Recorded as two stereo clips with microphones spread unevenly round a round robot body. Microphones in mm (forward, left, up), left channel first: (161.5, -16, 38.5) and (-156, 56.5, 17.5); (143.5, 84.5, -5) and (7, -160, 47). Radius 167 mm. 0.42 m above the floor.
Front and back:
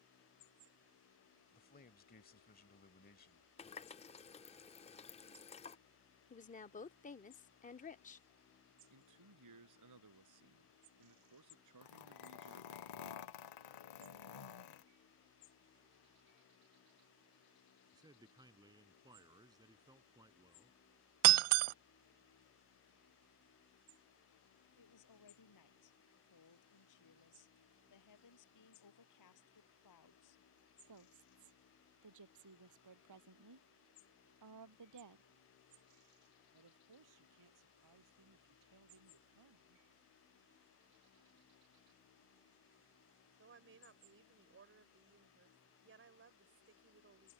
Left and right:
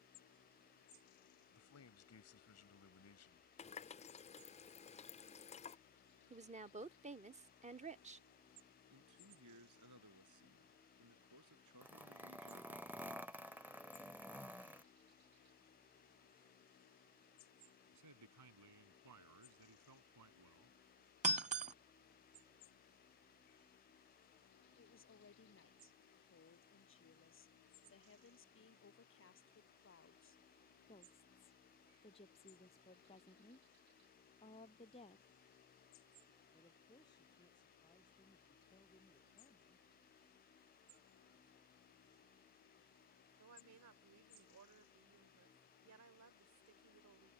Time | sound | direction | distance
1.5 | a man speaking | 50° left | ?
3.6 | a running tap | 50° left | ?
6.3 | a woman speaking | 60° right | ?
8.9 | a man speaking | 160° right | ?
11.8 | a zipper | 30° right | ?
17.9 | a man speaking | 115° right | ?
21.2 | breaking glass | 170° left | ?
24.8 | a woman speaking | 20° left | ?
30.9 | a woman speaking | 135° left | ?
36.5 | a woman speaking | 140° left | ?
43.4 | a woman speaking | 150° right | ?